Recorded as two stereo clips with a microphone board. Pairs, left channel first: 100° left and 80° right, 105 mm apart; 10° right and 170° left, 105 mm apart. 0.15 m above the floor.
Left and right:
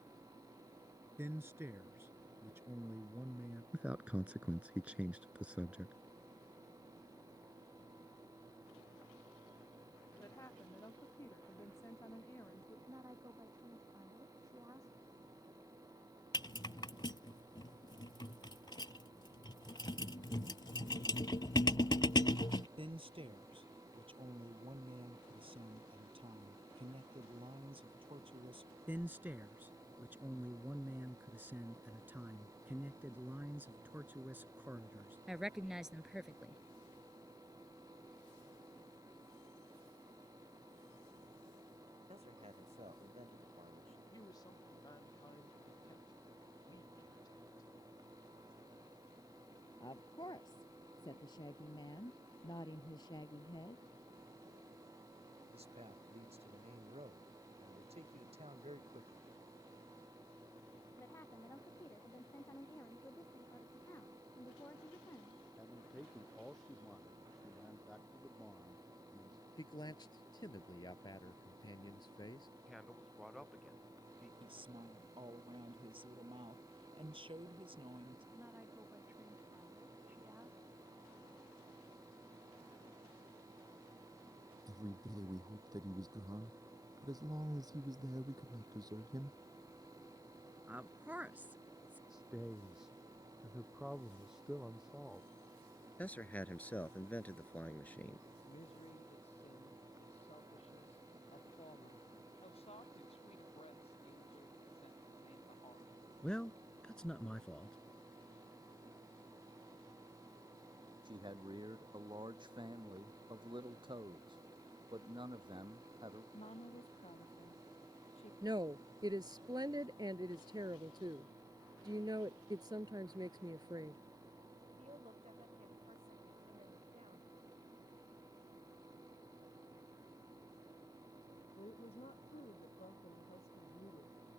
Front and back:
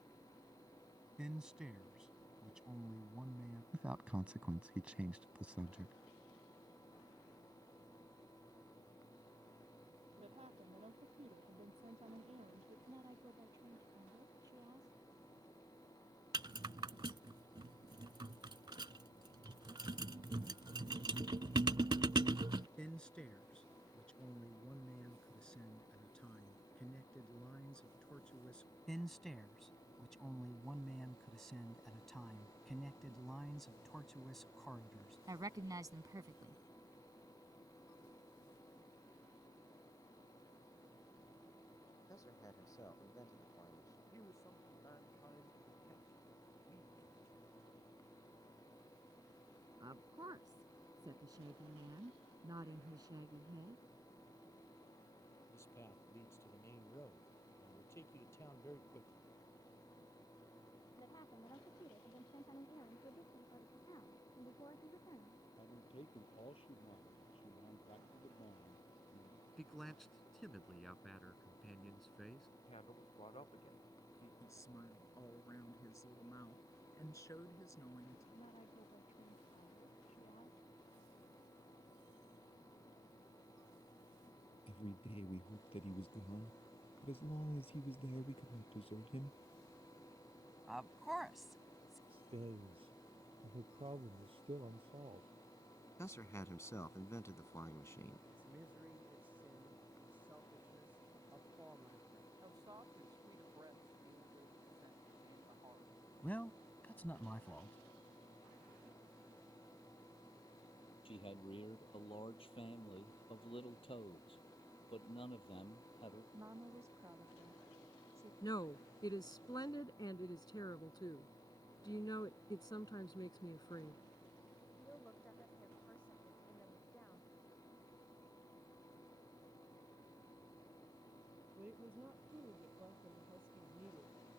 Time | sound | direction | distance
1.2 | a man speaking | 115° right | ?
3.7 | a man speaking | 135° right | ?
10.2 | a woman speaking | 160° left | ?
12.9 | a woman speaking | 135° right | ?
16.3 | a rattle | 135° left | ?
22.8 | a man speaking | 90° right | ?
28.9 | a man speaking | 95° right | ?
35.3 | a woman speaking | 160° right | ?
42.1 | a man speaking | 70° right | ?
44.1 | a man speaking | 50° left | ?
49.8 | a woman speaking | 130° left | ?
55.5 | a man speaking | 75° right | ?
61.0 | a woman speaking | 35° left | ?
65.6 | a man speaking | 15° left | ?
69.6 | a man speaking | 75° left | ?
72.7 | a man speaking | 10° left | ?
74.4 | a woman speaking | 65° right | ?
78.3 | a woman speaking | 5° right | ?
84.7 | a man speaking | 30° right | ?
90.7 | a woman speaking | 105° right | ?
92.1 | a man speaking | 165° right | ?
96.0 | a man speaking | 35° left | ?
98.3 | a man speaking | 95° left | ?
102.4 | a woman speaking | 115° left | ?
106.2 | a man speaking | 35° left | ?
111.0 | a man speaking | 40° right | ?
116.3 | a woman speaking | 105° left | ?
118.4 | a woman speaking | 45° right | ?
124.8 | a woman speaking | 85° right | ?
131.6 | a woman speaking | 95° left | ?